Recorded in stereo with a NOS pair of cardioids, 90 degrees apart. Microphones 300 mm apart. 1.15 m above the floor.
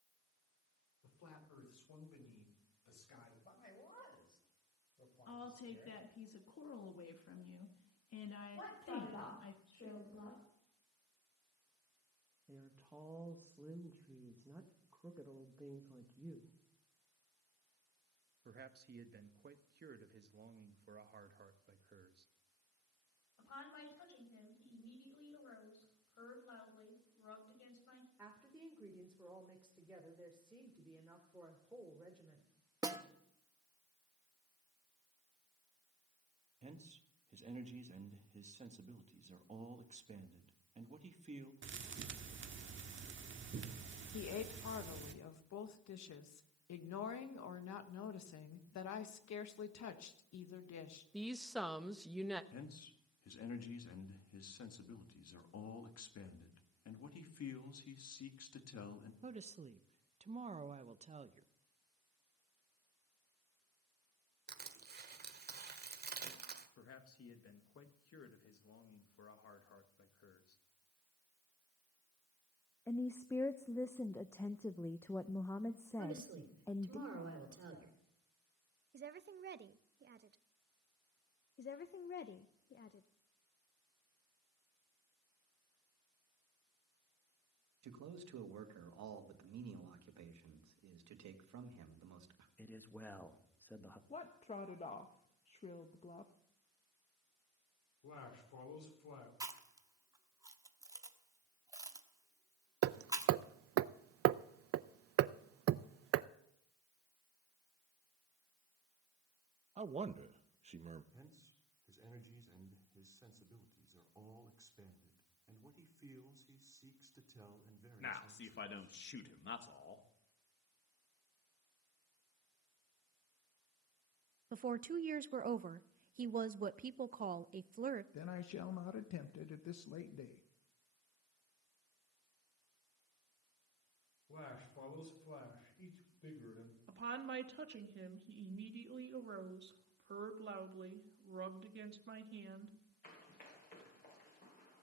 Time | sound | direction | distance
1.0 | a man speaking | 70° left | 3.5 m
3.4 | a man speaking | 30° left | 7 m
5.3 | a woman speaking | 50° left | 1.5 m
8.6 | a woman speaking | 45° left | 6 m
12.5 | a woman speaking | 5° right | 1.6 m
18.4 | a man speaking | 35° right | 1.3 m
23.4 | a woman speaking | 65° left | 6 m
28.2 | a woman speaking | 5° right | 3 m
32.8 | a snare drum | 10° right | 1.2 m
36.6 | a man speaking | 25° right | 1.6 m
41.6 | a thud | 40° right | 1.5 m
44.1 | a woman speaking | 70° left | 1.5 m
51.1 | a woman speaking | straight ahead | 1.1 m
52.5 | a man speaking | 55° left | 1.8 m
59.2 | a woman speaking | 25° right | 0.7 m
64.5 | crushing | 35° right | 1.9 m
66.8 | a man speaking | 55° left | 1.9 m
72.9 | a woman speaking | 10° left | 0.5 m
76.0 | a woman speaking | 45° right | 4 m
78.9 | a woman speaking | 35° right | 0.8 m
81.6 | a woman speaking | 35° left | 0.7 m
87.8 | a man speaking | 70° right | 1.9 m
92.6 | a man speaking | 5° left | 1.5 m
94.1 | a woman speaking | 20° left | 1.2 m
98.0 | a man speaking | 70° left | 4.5 m
99.4 | chewing | 10° right | 1.2 m
102.8 | hammering | 50° right | 0.5 m
109.8 | a man speaking | 25° right | 0.8 m
111.1 | a man speaking | 10° right | 2.5 m
118.0 | a man speaking | 35° left | 1.4 m
124.5 | a woman speaking | 30° right | 0.5 m
128.1 | a man speaking | 65° left | 0.8 m
134.3 | a man speaking | 40° left | 6 m
136.9 | a woman speaking | 35° right | 1.8 m
143.0 | running footsteps | 30° left | 5 m